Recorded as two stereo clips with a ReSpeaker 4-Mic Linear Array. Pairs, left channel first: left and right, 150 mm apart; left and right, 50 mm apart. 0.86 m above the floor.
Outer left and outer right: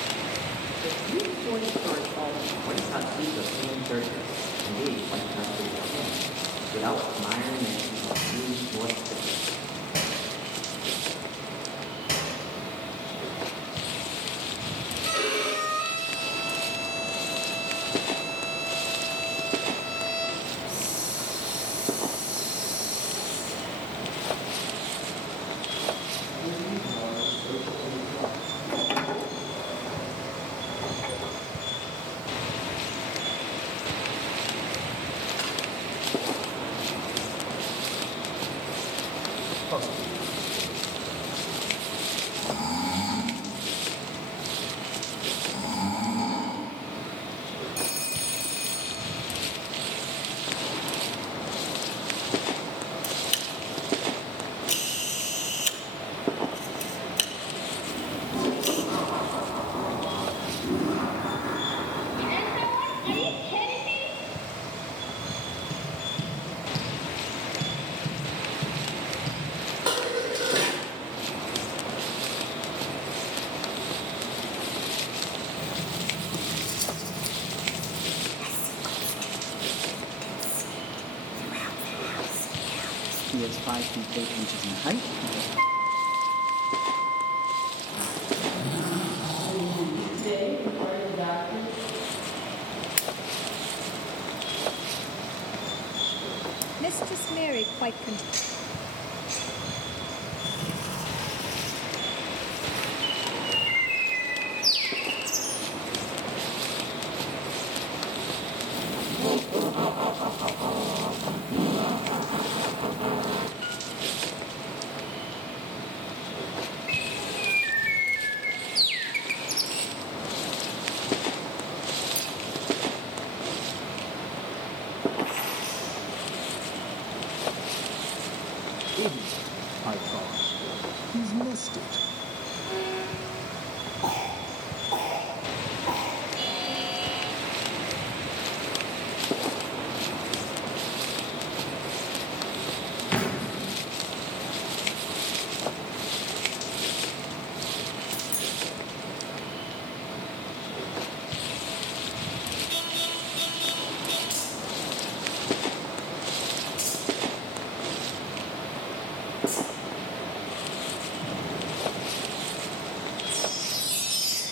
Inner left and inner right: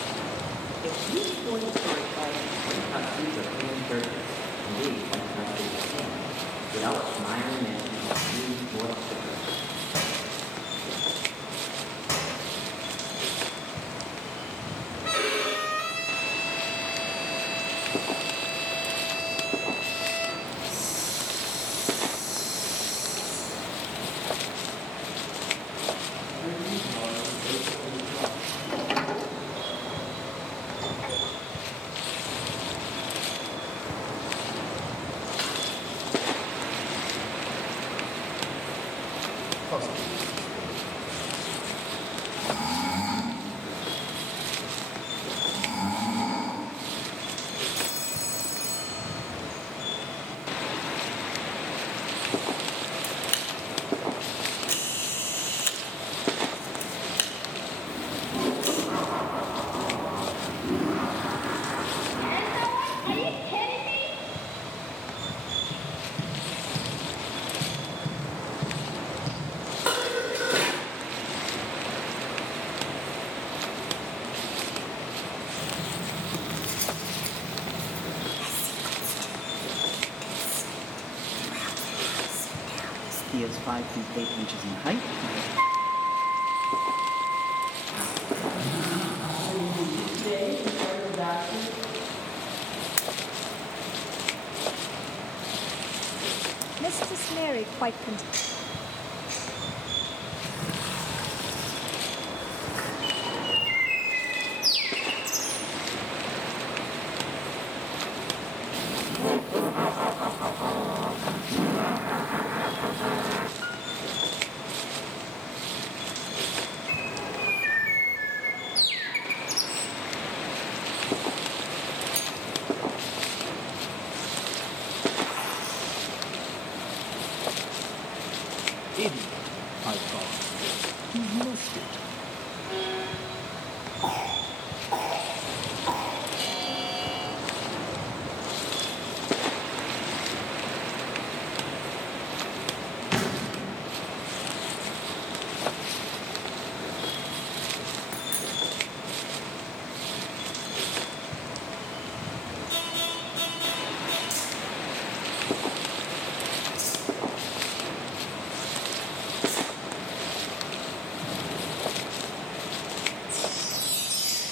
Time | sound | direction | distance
0.8 | a woman speaking | 15° right (ahead or behind) | 2 m
2.6 | a man speaking | 5° left (ahead or behind) | 3 m
8.2 | a rattle | 70° left (ahead or behind) | 3.5 m
15.1 | a violin | 25° left (ahead or behind) | 2.5 m
20.5 | a hiss | 10° right (ahead or behind) | 1.6 m
26.3 | a man speaking | 85° left | 9 m
28.6 | a sliding door | 15° left (ahead or behind) | 0.9 m
35.4 | a snare drum | 20° left (ahead or behind) | 5 m
39.7 | a man speaking | 5° right (ahead or behind) | 3 m
42.4 | snoring | 40° left (ahead or behind) | 3.5 m
47.8 | a phone ringing | 85° left | 0.8 m
53.0 | a camera shutter | 55° left (ahead or behind) | 1.1 m
57.9 | laughter | 25° left (ahead or behind) | 6.5 m
62.2 | a shout | 50° left (ahead or behind) | 3.5 m
65.7 | tapping | 70° left (ahead or behind) | 8 m
69.9 | dishes clattering | 30° right (ahead or behind) | 1.5 m
75.6 | writing | 30° left (ahead or behind) | 1.7 m
78.4 | whispering | 5° left (ahead or behind) | 1.7 m
83.3 | a man speaking | 20° right (ahead or behind) | 0.9 m
85.6 | a flute | 55° right (ahead or behind) | 1.1 m
87.8 | a zipper | 35° left (ahead or behind) | 3 m
89.3 | a woman speaking | 80° left | 6 m
93.0 | a pop | 65° left (ahead or behind) | 0.6 m
96.8 | a woman speaking | 65° left (ahead or behind) | 0.6 m
98.3 | ticking | 30° left (ahead or behind) | 5.5 m
100.2 | a sliding door | 45° left (ahead or behind) | 2.5 m
103.0 | a bird | 5° left (ahead or behind) | 6 m
108.7 | laughter | 40° right (ahead or behind) | 0.6 m
113.6 | a piano | 65° right (ahead or behind) | 0.8 m
116.9 | a bird | 75° left (ahead or behind) | 1.5 m
122.2 | a bell | 60° right (ahead or behind) | 1.2 m
125.2 | a dropped coin | 60° left (ahead or behind) | 4 m
129.0 | a man speaking | 25° right (ahead or behind) | 0.5 m
132.6 | a violin | 25° left (ahead or behind) | 7 m
134.0 | a cough | 50° left (ahead or behind) | 3.5 m
136.4 | a buzzer | 10° right (ahead or behind) | 1.1 m
143.1 | an explosion | 10° left (ahead or behind) | 1.1 m
148.1 | a bicycle bell | 60° left (ahead or behind) | 4 m
152.7 | an alarm | 65° left (ahead or behind) | 7.5 m
154.3 | crumpling | 70° left (ahead or behind) | 6 m
161.2 | an explosion | 50° left (ahead or behind) | 3 m
163.3 | a chime | 65° left (ahead or behind) | 6 m